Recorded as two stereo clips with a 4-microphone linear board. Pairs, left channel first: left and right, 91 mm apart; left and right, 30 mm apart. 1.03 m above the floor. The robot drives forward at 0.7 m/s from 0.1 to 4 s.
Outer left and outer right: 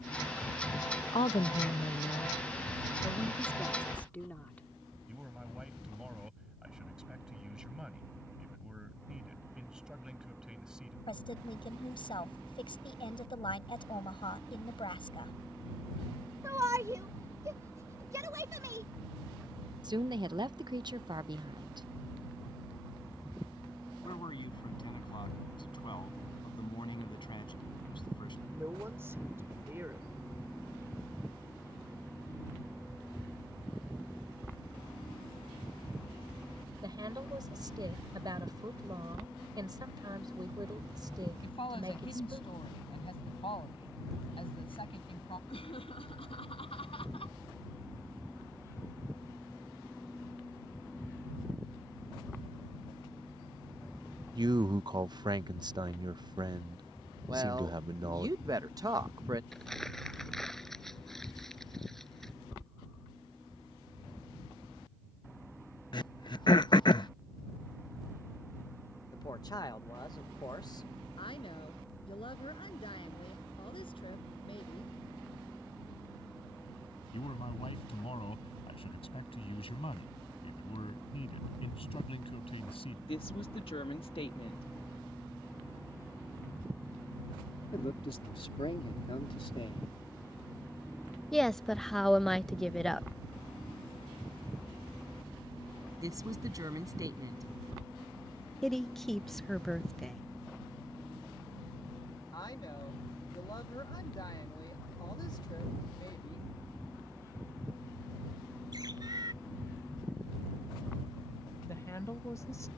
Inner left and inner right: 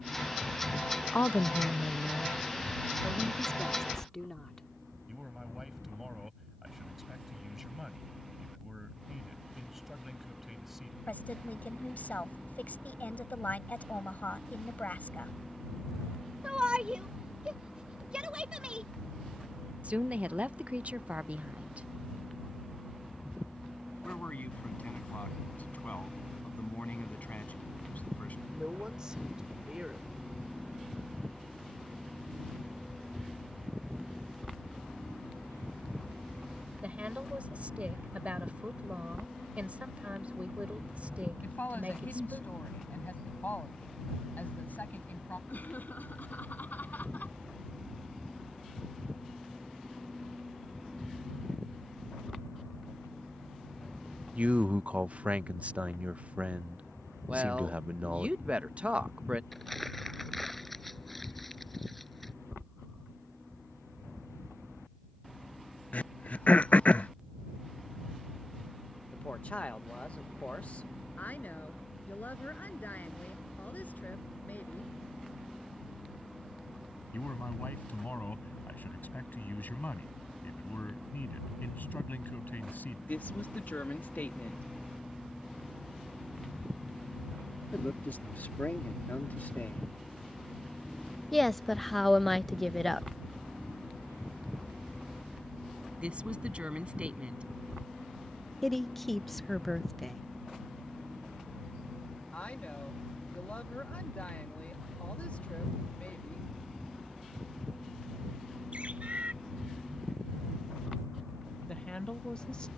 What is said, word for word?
Aldenholm may know, only his guests do not. If you were my wife tomorrow, I should expect to use your money, if it were needed, in struggling to obtain a seat. President Lincoln himself fixed the end of the line at Omaha in Nebraska. Who are you? Get away from me! Soon they had left the creature far behind. Where were you from ten o'clock to twelve of the morning of the tragedy, Mister Pershing? No one seemed to be near him. The handle was a stick about a foot long, and sometimes we whittled the stick it follows to make a it hidden spoon. Story and has the quality as the second improper. You who call Frankenstein your friend well, seem to have a knowledge. You'd better talk, Brit. The poor child was, of course. I know. You'll love her undyingly. All this trip, maybe. If you were my wife tomorrow, I should expect to use your money, if it were needed, in struggling to obtain a seat. This was the German statement. It looked as though spring had come to stay. Yes, but how am I to give it up? This was the German statement. Kitty keeps her birthday. I know. You'll love her undyingly. All this trip, maybe. The handle was a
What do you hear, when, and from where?
1.1 s a woman speaking: 75° left (ahead or behind); by 4.7 s 20° left (ahead or behind)
5.1 s a man speaking: 10° right (ahead or behind)
11.1 s a woman speaking: 65° left (ahead or behind)
16.4 s a shout: 35° right (ahead or behind)
19.8 s a woman speaking: 50° right (ahead or behind)
24.0 s a man speaking: 60° left (ahead or behind)
28.5 s a woman speaking: 25° right (ahead or behind)
36.8 s a woman speaking: 45° right (ahead or behind)
41.4 s a woman speaking: 75° left (ahead or behind)
45.5 s laughter: 80° left
54.4 s a man speaking: 50° right (ahead or behind)
57.3 s a woman speaking: 45° right (ahead or behind)
59.5 s crumpling: 5° left (ahead or behind)
65.9 s throat clearing: 55° left (ahead or behind)
69.1 s a man speaking: 45° left (ahead or behind)
71.2 s a woman speaking: 65° left (ahead or behind)
77.1 s a man speaking: 85° left
83.1 s a woman speaking: 75° left (ahead or behind)
87.7 s a man speaking: 75° left (ahead or behind)
91.3 s a woman speaking: 5° left (ahead or behind)
96.0 s a woman speaking: 40° right (ahead or behind)
98.6 s a woman speaking: 5° left (ahead or behind)
102.3 s a woman speaking: 50° left (ahead or behind)
108.7 s a bird: 45° right (ahead or behind)
111.7 s a woman speaking: 30° left (ahead or behind)